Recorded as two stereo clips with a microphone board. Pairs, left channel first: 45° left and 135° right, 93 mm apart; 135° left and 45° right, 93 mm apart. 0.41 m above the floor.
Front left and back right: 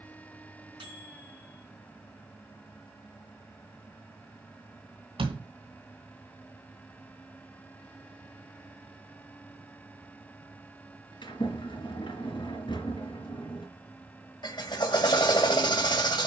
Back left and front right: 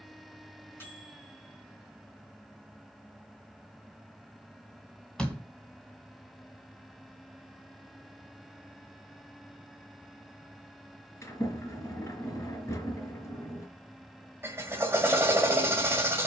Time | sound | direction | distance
0.8 | a microwave | 160° right | 3.5 m
5.2 | a door slam | 145° right | 2 m
11.2 | a sliding door | 80° left | 3 m
14.4 | a drill | 15° left | 1.7 m